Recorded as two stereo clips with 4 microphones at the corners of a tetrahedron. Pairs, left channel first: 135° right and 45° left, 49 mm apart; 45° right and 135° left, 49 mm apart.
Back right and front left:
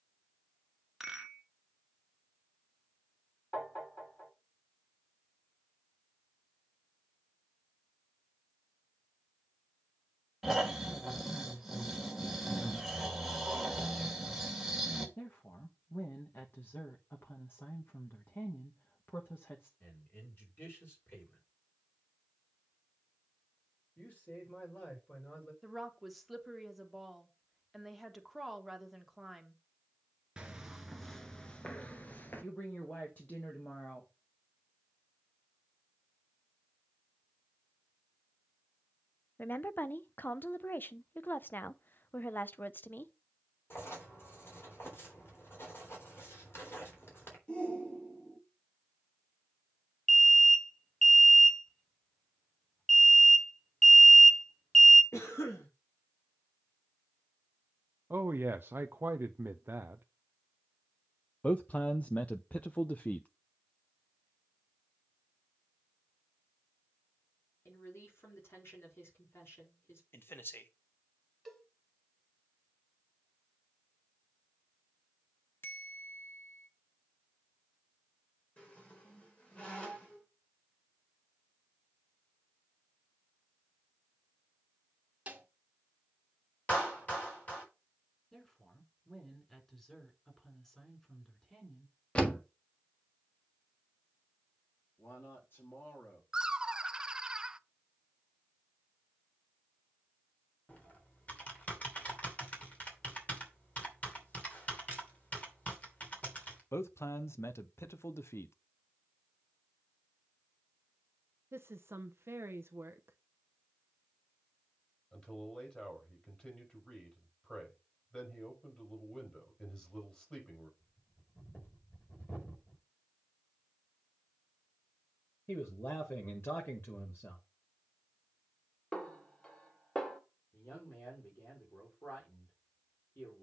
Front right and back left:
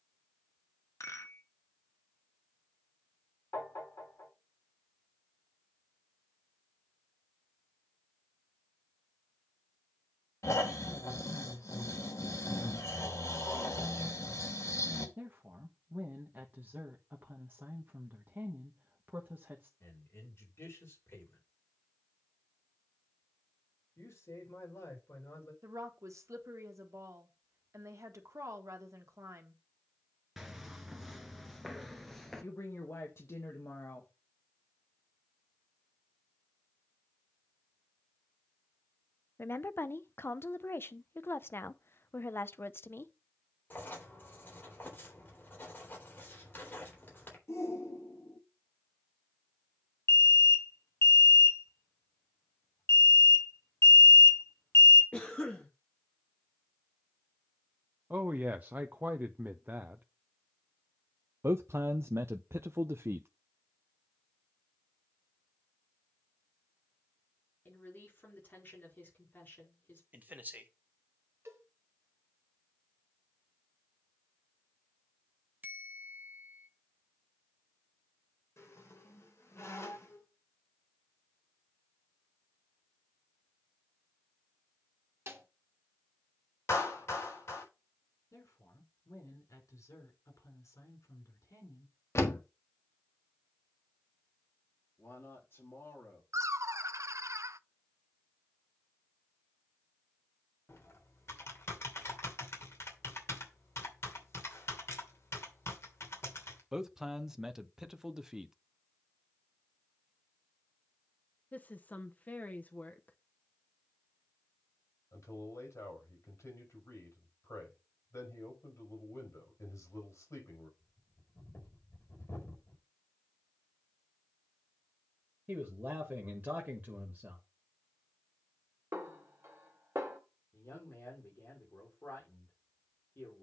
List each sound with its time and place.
1.0 s a rattle: 35° right, 1.7 m
3.5 s tapping: 75° right, 5.5 m
10.4 s snoring: 40° right, 2.5 m
15.2 s a woman speaking: 175° right, 1.2 m
19.8 s a man speaking: 85° right, 5 m
24.0 s a man speaking: 75° right, 4.5 m
25.6 s a woman speaking: 135° left, 1.6 m
30.4 s footsteps: 65° left, 1.3 m; by 32.4 s 130° right, 1.6 m
32.4 s a woman speaking: 70° right, 1.5 m
39.4 s a woman speaking: 85° right, 0.6 m
43.7 s writing: 95° right, 3.5 m
47.5 s a shout: 65° right, 3 m
50.1 s an alarm: 50° right, 0.9 m
55.1 s a cough: 105° right, 1.9 m
58.1 s a man speaking: 85° left, 0.6 m
61.4 s a man speaking: 170° left, 0.5 m
67.7 s a woman speaking: 95° right, 4.5 m
70.1 s a man speaking: 175° right, 1.2 m
71.5 s a cowbell: 145° left, 2.5 m
75.6 s a bell: 175° right, 1.1 m
78.6 s a squeak: 65° right, 2.5 m
85.3 s a snare drum: 105° left, 1.6 m
86.7 s a clap: 75° right, 4.5 m
88.3 s a woman speaking: 50° right, 4 m
92.2 s a door slam: 65° right, 1.5 m
95.0 s a man speaking: 85° right, 3.5 m
96.3 s laughter: 120° left, 0.6 m
100.7 s typing on a keyboard: 75° right, 2.5 m
106.7 s a man speaking: 145° right, 0.7 m
111.5 s a woman speaking: 10° left, 0.7 m
115.1 s a man speaking: 60° right, 5 m
120.8 s breathing: 80° right, 4.5 m
125.5 s a man speaking: 170° right, 1.7 m
128.9 s a snare drum: 160° left, 2 m
130.5 s a man speaking: 90° right, 4 m